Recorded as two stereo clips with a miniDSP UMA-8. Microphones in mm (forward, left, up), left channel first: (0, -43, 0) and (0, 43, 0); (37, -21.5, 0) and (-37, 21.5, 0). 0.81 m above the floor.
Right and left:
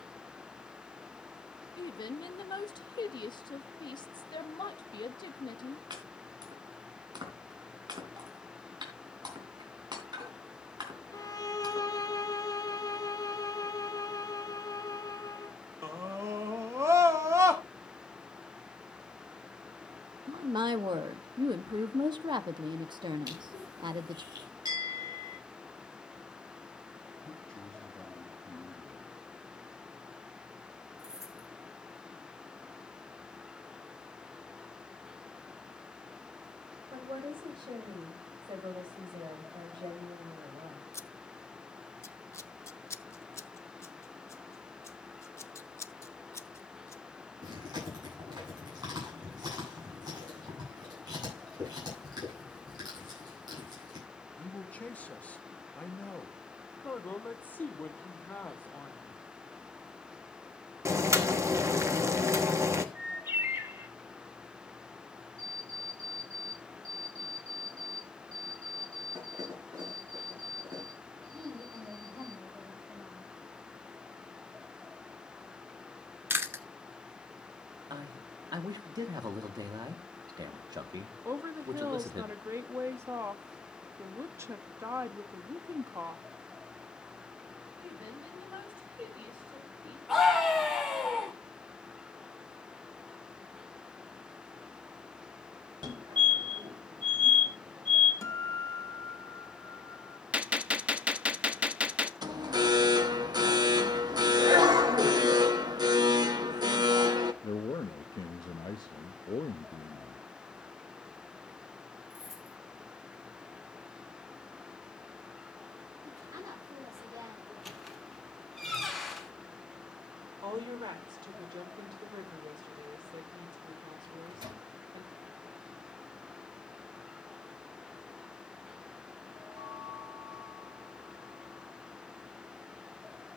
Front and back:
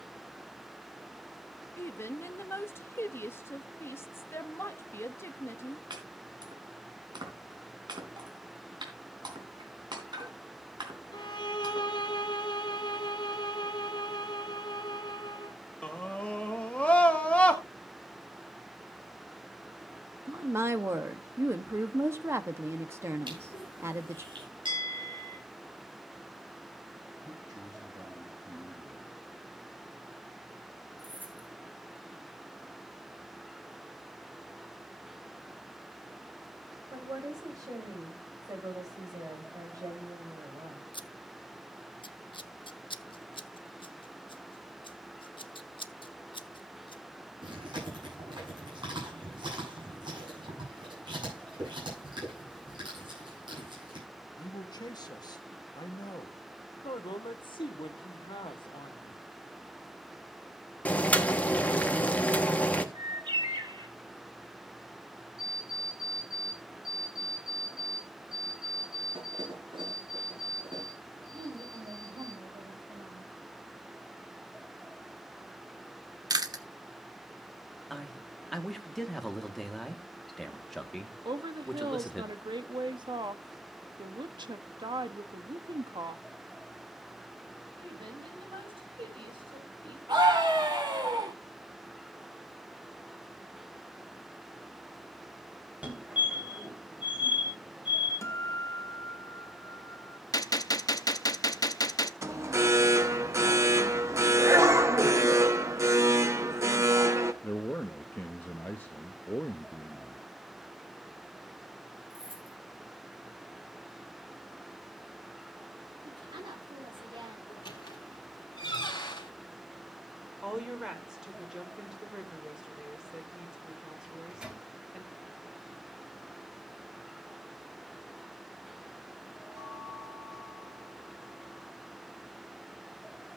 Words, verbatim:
Even in the most hideous of beasts there might be a dignity. On my word, you improved most rapidly in externals, added the... What is it showing? Said little Caesar, and genuinely aware. You will chase us, I know. Colonel, let's see what you have on you. I wish we did have a little daylight. Damn, Chucky. Over the Which hills, Elizabeth? Not a great ways off. The woodchuck died with a whooping cough. All your rats took a jump into the river yesterday, said Kingsbury counselors.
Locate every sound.
1.8 s a woman speaking: 85° right, 0.8 m
5.9 s chopping: 120° left, 3.5 m
11.1 s a violin: 50° right, 0.6 m
15.8 s a scream: 40° left, 1.5 m
20.3 s a woman speaking: 95° left, 0.9 m
23.3 s crushing: 130° left, 6 m
24.6 s a bell: 130° left, 5 m
27.2 s a man speaking: 175° right, 3.5 m
31.0 s keys jangling: 140° right, 2 m
36.9 s a woman speaking: 105° left, 4 m
40.9 s scissors: 35° right, 0.7 m
47.4 s chewing: 125° left, 10 m
54.4 s a man speaking: 20° right, 1.1 m
56.8 s a man speaking: 20° right, 1.4 m
60.9 s boiling: 40° left, 1.2 m
63.0 s a bird: 150° left, 1.7 m
65.4 s an alarm clock: 135° left, 6 m
71.3 s a woman speaking: 160° left, 5.5 m
76.3 s chewing: 140° left, 1.1 m
77.9 s a man speaking: 60° left, 1.5 m
81.2 s a woman speaking: 145° left, 0.9 m
87.8 s a woman speaking: 160° left, 6.5 m
90.1 s a scream: 175° left, 3.5 m
95.8 s a fire alarm: 80° left, 3 m
98.2 s a guitar: 60° right, 1.0 m
100.3 s a gunshot: 15° left, 0.6 m
102.2 s an alarm: 105° left, 1.0 m
107.4 s a man speaking: 95° right, 0.6 m
112.1 s keys jangling: 140° left, 3.5 m
116.0 s a woman speaking: 135° left, 3 m
117.5 s a squeak: straight ahead, 1.9 m
120.4 s a woman speaking: 70° left, 2.5 m
124.0 s a microwave: 70° left, 1.8 m
129.3 s a chime: 95° left, 6 m